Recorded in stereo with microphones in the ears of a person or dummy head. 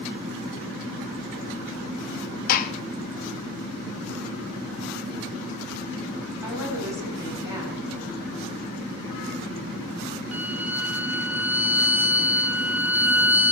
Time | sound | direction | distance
2.5 | a gunshot | 50° left (ahead or behind) | 2.0 m
6.4 | a woman speaking | 10° right (ahead or behind) | 8 m
10.3 | a violin | 10° right (ahead or behind) | 1.1 m